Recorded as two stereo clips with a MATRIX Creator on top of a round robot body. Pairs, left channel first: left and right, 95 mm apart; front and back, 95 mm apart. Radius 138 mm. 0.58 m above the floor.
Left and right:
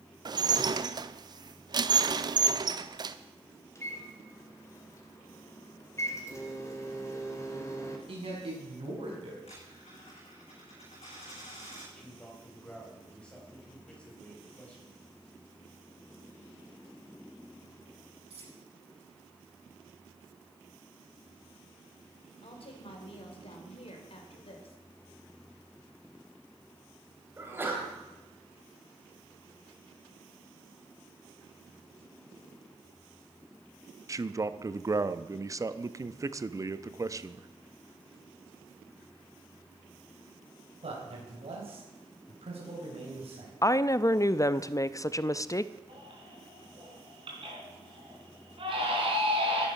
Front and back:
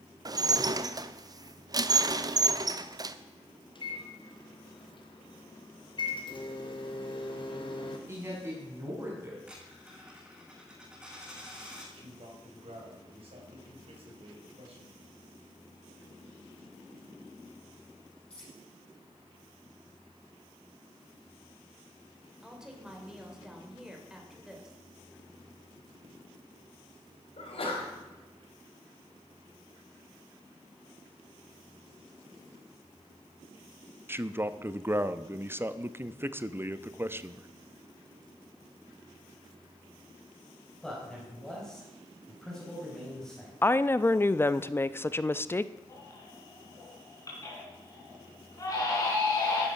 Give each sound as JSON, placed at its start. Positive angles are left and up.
{"t": 0.2, "sound": "dishes clattering", "azimuth_deg": -135, "distance_m": 0.7}
{"t": 3.8, "sound": "a microwave", "azimuth_deg": 30, "distance_m": 2.5}
{"t": 8.1, "sound": "a man speaking", "azimuth_deg": -115, "distance_m": 5.5}
{"t": 9.5, "sound": "a dropped coin", "azimuth_deg": 100, "distance_m": 8.0}
{"t": 11.9, "sound": "a man speaking", "azimuth_deg": 170, "distance_m": 5.0}
{"t": 18.3, "sound": "a dropped coin", "azimuth_deg": -80, "distance_m": 7.5}
{"t": 22.4, "sound": "a woman speaking", "azimuth_deg": 95, "distance_m": 3.5}
{"t": 27.4, "sound": "a sneeze", "azimuth_deg": -20, "distance_m": 3.5}
{"t": 34.1, "sound": "a man speaking", "azimuth_deg": -125, "distance_m": 0.8}
{"t": 40.8, "sound": "a man speaking", "azimuth_deg": -85, "distance_m": 4.0}
{"t": 43.6, "sound": "a woman speaking", "azimuth_deg": 55, "distance_m": 0.7}
{"t": 45.9, "sound": "a baby crying", "azimuth_deg": -60, "distance_m": 3.5}